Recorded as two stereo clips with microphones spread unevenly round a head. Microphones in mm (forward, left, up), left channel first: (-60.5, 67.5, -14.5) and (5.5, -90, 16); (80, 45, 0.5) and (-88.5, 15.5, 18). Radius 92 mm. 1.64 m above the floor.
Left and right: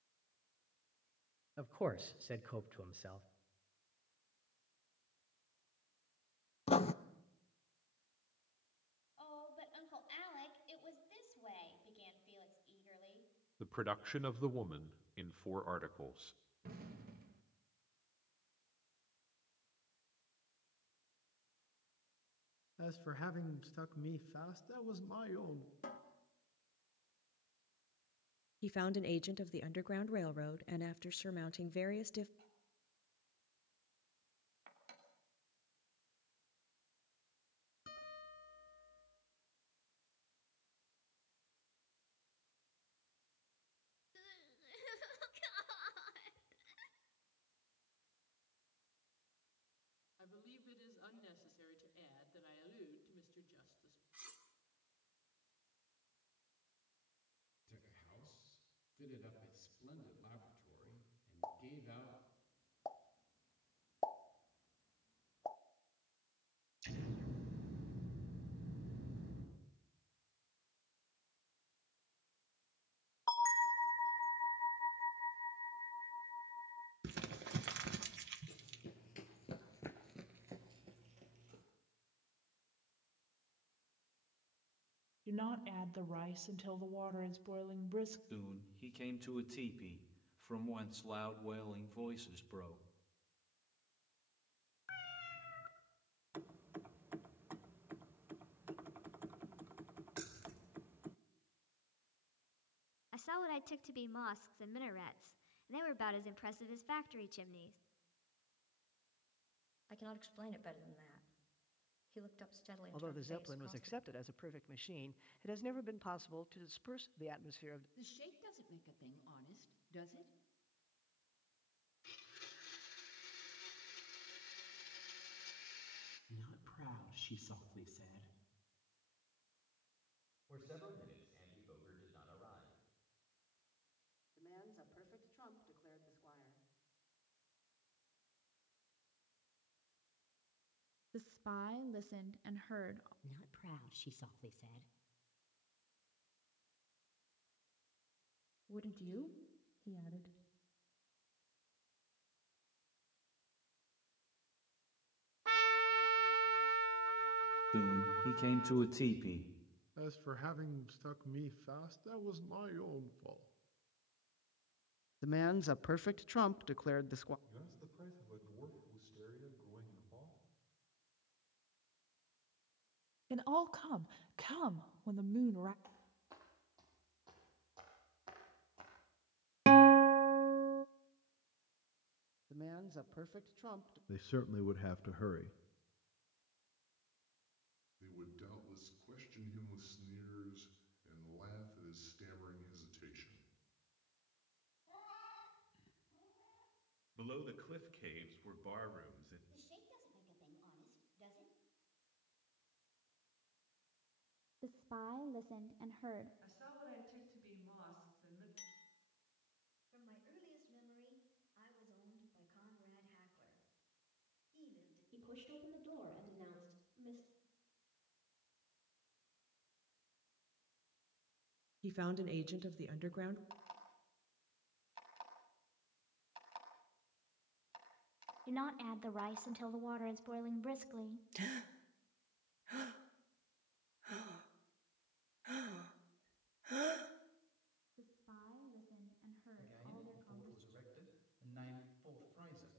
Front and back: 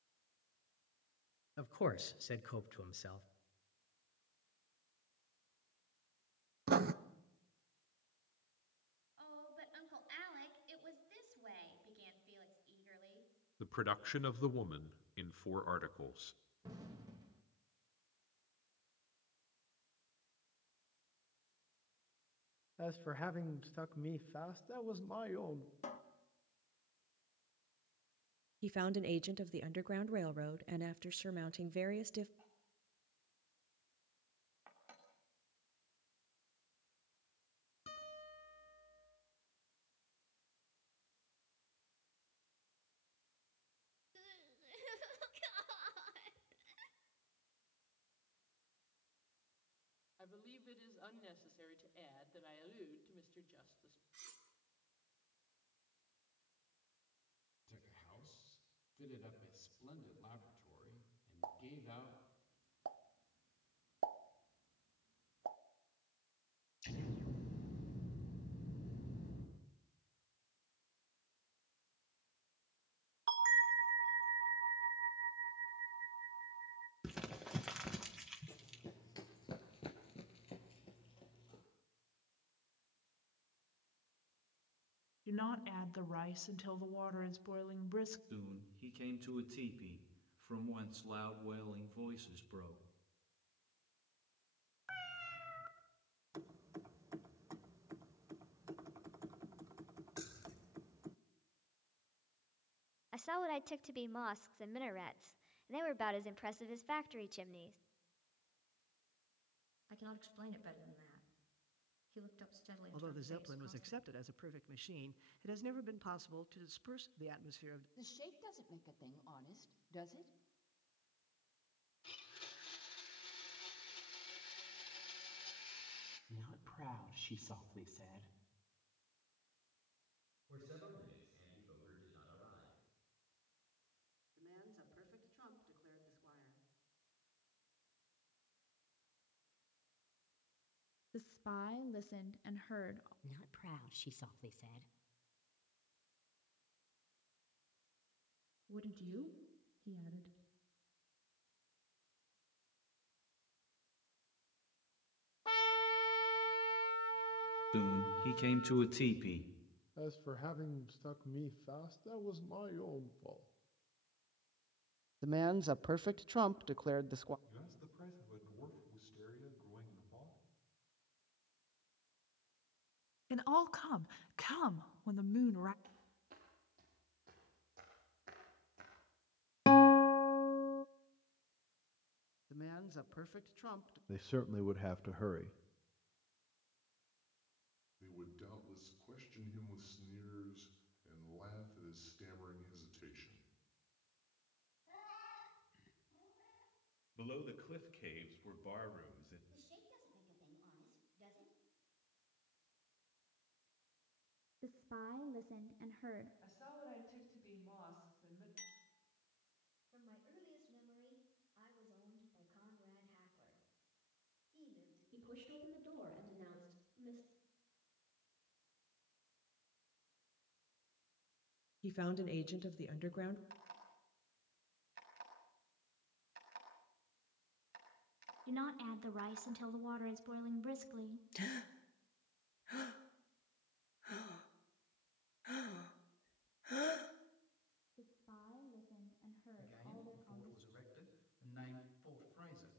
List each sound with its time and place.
1.6 s a man speaking: 15° left, 0.9 m
6.7 s writing: 170° left, 0.7 m
9.2 s a woman speaking: 170° left, 4 m
13.6 s a man speaking: 15° left, 0.8 m
16.6 s an explosion: 100° right, 1.9 m
22.8 s a man speaking: 90° left, 1.4 m
25.8 s a cupboard door: 60° left, 1.3 m
28.6 s a woman speaking: 145° left, 0.5 m
32.4 s cutlery clinking: 90° right, 3 m
37.9 s a guitar: 65° left, 6.5 m
44.1 s crying: 145° left, 1.1 m
50.2 s a woman speaking: 95° left, 3 m
54.1 s cutlery clinking: 145° right, 2.5 m
57.7 s a man speaking: 65° left, 6 m
61.4 s a pop: 175° right, 0.6 m
66.8 s an explosion: 45° right, 4.5 m
73.3 s a bell: 175° right, 1.7 m
77.0 s crumpling: 85° right, 1.5 m
78.5 s running footsteps: 90° left, 2.5 m; by 81.6 s 60° right, 3 m
85.3 s a woman speaking: 5° right, 1.2 m
88.3 s a man speaking: 155° right, 2.5 m
94.9 s a cat meowing: 110° left, 2 m
96.3 s keys jangling: 120° right, 0.6 m
100.2 s keys jangling: 65° right, 4.5 m
103.1 s a woman speaking: 105° left, 0.7 m
109.9 s a woman speaking: 160° right, 2.5 m
112.9 s a man speaking: 165° right, 0.6 m
118.0 s a woman speaking: 80° left, 2 m
122.0 s a blender: 70° left, 2.5 m
126.3 s a woman speaking: 85° left, 2.5 m
130.5 s a man speaking: 150° right, 9 m
134.4 s a man speaking: 170° right, 5 m
141.1 s a woman speaking: 30° right, 0.6 m
143.2 s a woman speaking: 55° left, 1.0 m
148.7 s a woman speaking: 170° right, 1.9 m
155.4 s a trumpet: 60° right, 2 m
157.7 s a man speaking: 35° left, 1.7 m
160.0 s a man speaking: 60° right, 1.0 m
165.2 s a man speaking: 125° left, 0.5 m
167.5 s a man speaking: 5° left, 8 m
173.3 s a woman speaking: 5° right, 0.5 m
175.8 s footsteps: 135° right, 3 m; by 178.9 s 125° right, 7 m
179.7 s a guitar: 55° right, 0.5 m
182.5 s a man speaking: straight ahead, 0.9 m
184.1 s a man speaking: 105° left, 0.5 m
188.0 s a man speaking: 80° right, 5 m
194.9 s a cat meowing: 50° left, 2.5 m
197.2 s a man speaking: 35° right, 2.5 m
199.5 s a woman speaking: 120° right, 8 m
204.6 s a woman speaking: 125° right, 0.9 m
206.4 s a woman speaking: 65° right, 9 m
208.6 s a clink: 50° left, 4 m
209.9 s a woman speaking: 105° right, 7.5 m
215.1 s a woman speaking: 120° right, 6 m
221.8 s a woman speaking: 35° right, 1.5 m
223.5 s an alarm clock: 125° right, 6.5 m
228.5 s a woman speaking: 150° right, 2 m
231.3 s a gasp: 35° right, 1.3 m
238.0 s a woman speaking: 65° right, 3 m
239.6 s a man speaking: 15° right, 9 m